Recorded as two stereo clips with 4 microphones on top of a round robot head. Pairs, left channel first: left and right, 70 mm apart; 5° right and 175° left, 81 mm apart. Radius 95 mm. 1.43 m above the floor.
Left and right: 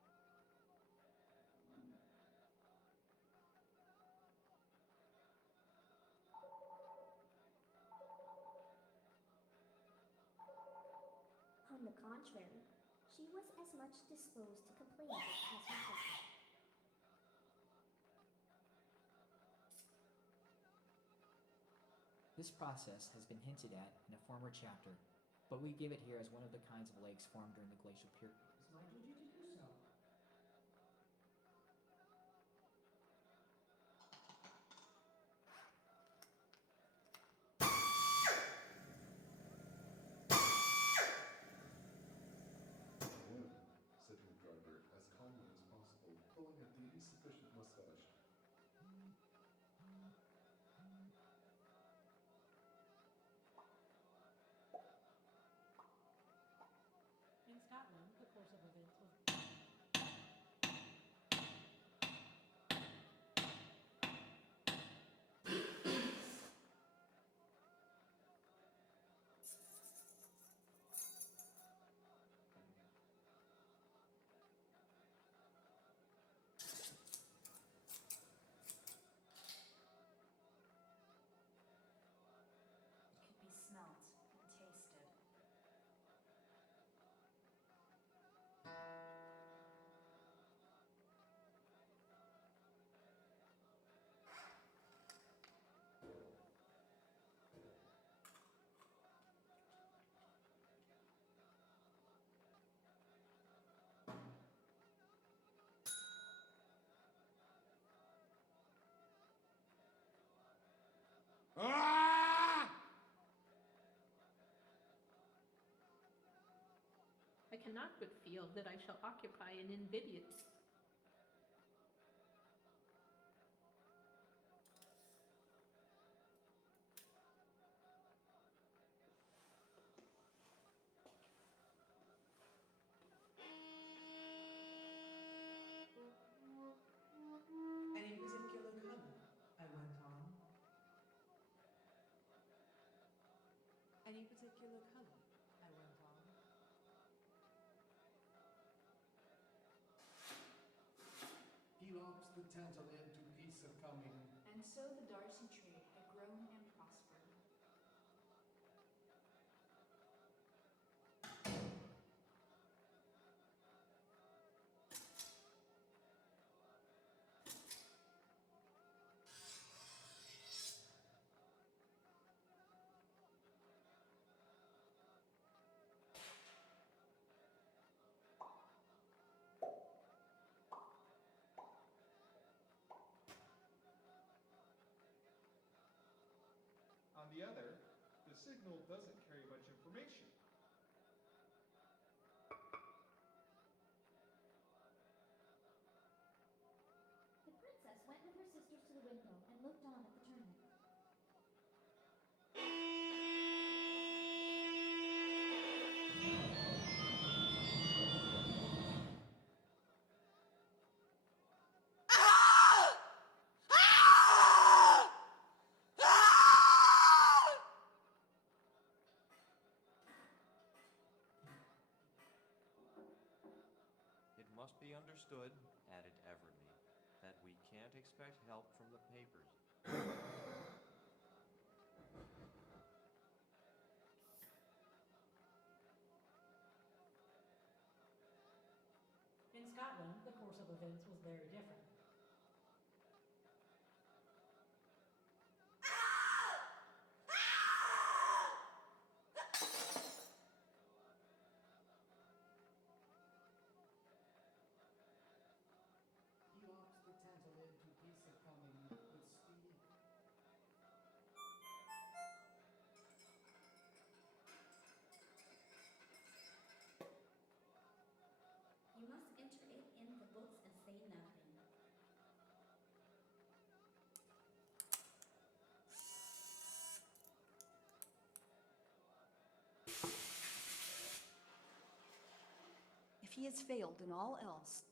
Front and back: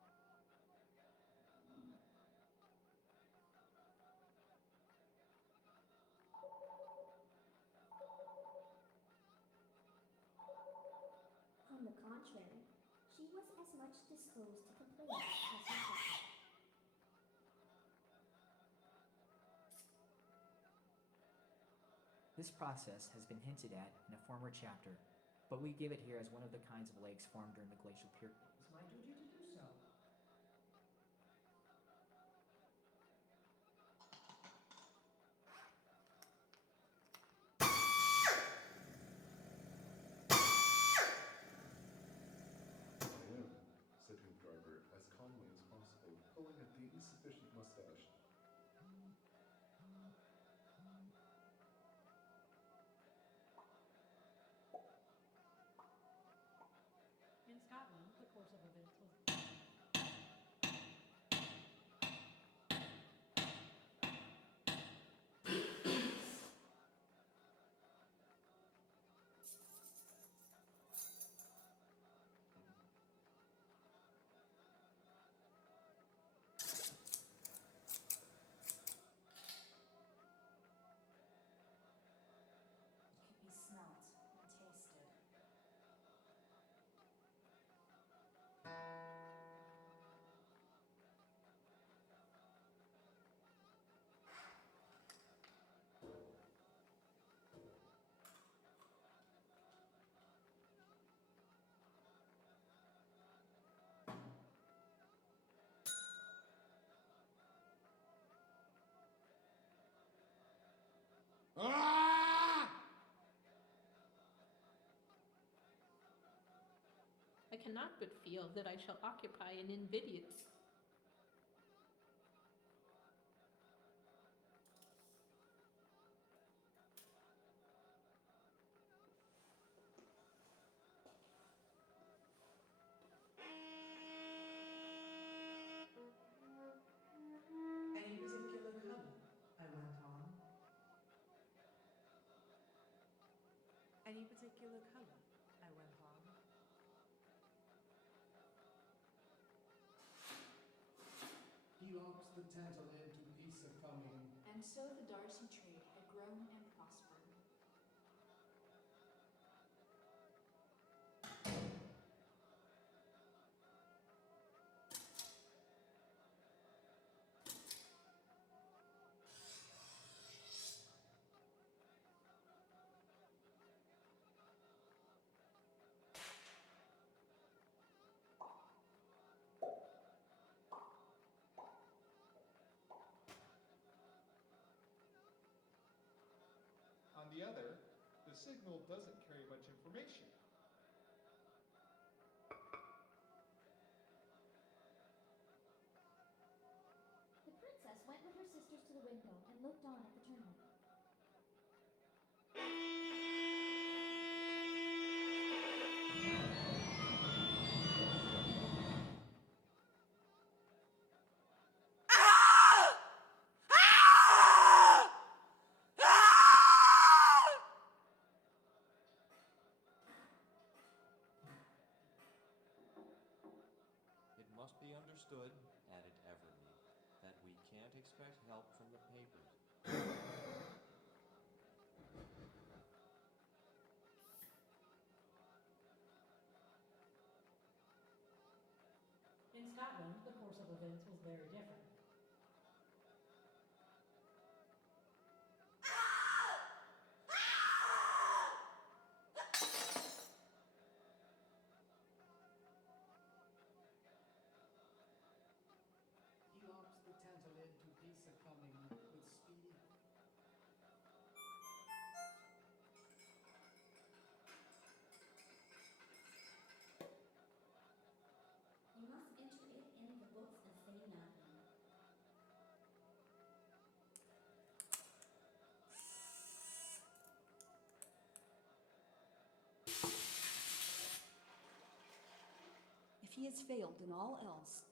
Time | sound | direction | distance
1.3 | a whoosh | 105° left | 1.1 m
6.3 | a phone ringing | 20° left | 3 m
11.6 | a woman speaking | 175° left | 1.1 m
15.1 | a shout | 50° left | 1.4 m
19.7 | a dropped coin | 70° right | 0.8 m
22.4 | a man speaking | 115° left | 0.7 m
28.4 | a woman speaking | 60° left | 7 m
34.0 | a dropped coin | 120° left | 2 m
35.5 | a zipper | 125° left | 0.6 m
37.6 | a drill | 90° left | 2.5 m
43.1 | a man speaking | 60° left | 3.5 m
48.8 | a phone buzzing | 100° right | 0.6 m
53.6 | a pop | 115° right | 1.5 m
57.5 | a man speaking | 95° right | 1.4 m
59.3 | hammering | 175° left | 1.9 m
65.4 | throat clearing | 40° right | 1.0 m
69.4 | keys jangling | 150° left | 0.9 m
72.6 | a guitar | 135° left | 5 m
76.6 | scissors | 50° left | 0.5 m
79.3 | a camera shutter | 100° left | 5 m
83.1 | a woman speaking | 160° right | 2.5 m
88.6 | a guitar | 60° left | 6 m
94.3 | a zipper | 130° right | 2.5 m
96.0 | tapping | 10° left | 4 m
98.2 | chewing | 150° left | 1.5 m
104.1 | a thud | 60° left | 5 m
105.8 | a buzzer | 35° right | 1.3 m
111.6 | a scream | 150° left | 1.1 m
117.5 | a woman speaking | 20° left | 0.9 m
120.3 | a dropped coin | 5° left | 0.8 m
124.7 | tape being pulled | 175° right | 2.5 m
129.1 | footsteps | 165° right | 2 m
133.4 | a violin | 110° left | 0.6 m
136.0 | a flute | 105° right | 0.6 m
137.9 | a woman speaking | 125° left | 6 m
144.1 | a woman speaking | 105° left | 1.0 m
150.0 | chopping | 125° left | 6 m
151.8 | a man speaking | 150° left | 4 m
154.4 | a woman speaking | 25° left | 3.5 m
161.2 | a door slam | 135° left | 7.5 m
164.9 | a camera shutter | 20° left | 7 m
169.3 | cutlery clinking | 175° left | 1.7 m
176.1 | a gunshot | 90° left | 0.9 m
178.4 | a pop | 150° left | 4.5 m
183.3 | a gunshot | 90° right | 1.4 m
187.1 | a woman speaking | 25° left | 1.6 m
192.5 | frying | 115° left | 1.0 m
197.5 | a woman speaking | 30° left | 1.5 m
202.5 | a violin | 85° right | 1.5 m
206.1 | a phone ringing | 80° right | 1.0 m
212.1 | a scream | 110° left | 0.6 m
219.1 | a squeak | 130° left | 5 m
222.8 | knocking | 100° left | 3 m
224.4 | a man speaking | 160° left | 0.7 m
229.8 | breathing | 20° left | 0.5 m
234.2 | a whoosh | 5° right | 1.3 m
239.5 | a man speaking | 140° left | 5 m
245.8 | a scream | 145° right | 2.5 m
249.5 | breaking glass | 70° left | 0.8 m
256.5 | a man speaking | 80° left | 4 m
258.9 | a guitar | 90° right | 0.9 m
261.4 | a ringtone | 5° right | 4 m
262.9 | cutlery clinking | 100° left | 6 m
267.0 | a pop | 10° right | 0.8 m
268.9 | a woman speaking | 145° left | 4.5 m
274.1 | a camera shutter | 125° right | 0.7 m
279.9 | frying | 15° left | 0.8 m
281.3 | a splash | 90° left | 4.5 m
283.2 | a woman speaking | 170° left | 0.8 m